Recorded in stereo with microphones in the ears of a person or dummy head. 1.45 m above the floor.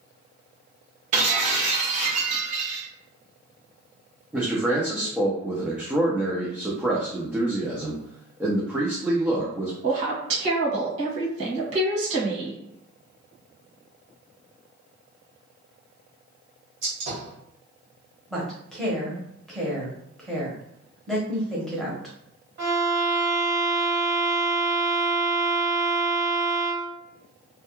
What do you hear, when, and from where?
1.1 s breaking glass: 40° right (ahead or behind), 1.0 m
4.3 s a man speaking: centre (ahead or behind), 0.5 m
9.8 s a woman speaking: 45° right (ahead or behind), 1.3 m
16.8 s a gunshot: 40° right (ahead or behind), 1.1 m
18.3 s a woman speaking: 5° left (ahead or behind), 0.9 m
22.6 s a violin: 50° right (ahead or behind), 1.2 m